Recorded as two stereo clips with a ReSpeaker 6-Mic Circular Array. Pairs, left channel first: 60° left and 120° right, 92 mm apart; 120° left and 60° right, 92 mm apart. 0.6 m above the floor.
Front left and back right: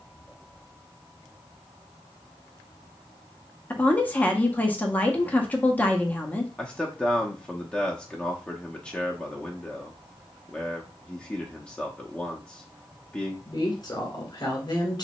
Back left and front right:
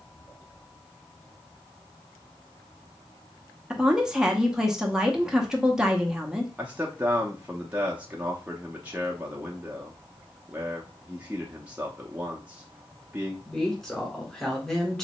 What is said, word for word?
Upon his head he placed a light and comfortable diving helmet. I stepped down from the desk and offered him a chair by the window, where he seated himself at once, being... Beats all. How then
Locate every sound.
3.7 s a woman speaking: 10° left, 0.6 m
6.6 s a man speaking: 5° right, 0.6 m
13.4 s a woman speaking: 35° left, 1.8 m